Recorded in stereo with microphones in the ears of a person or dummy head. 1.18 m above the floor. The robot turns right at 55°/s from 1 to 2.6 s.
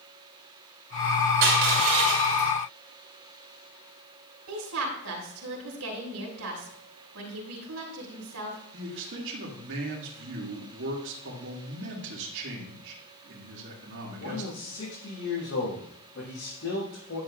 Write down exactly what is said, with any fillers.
They sat thus till it was getting near dusk, when he recollected himself. The extension of man's view works a momentous change in his economic. One was sixty years old, but he still tore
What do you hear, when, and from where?
1.4 s crushing: 70° right, 3 m; by 2.5 s 10° right, 3 m
4.5 s a woman speaking: 80° right, 3 m
8.7 s a man speaking: 70° right (ahead or behind), 2.5 m
14.2 s a man speaking: 80° left, 5.5 m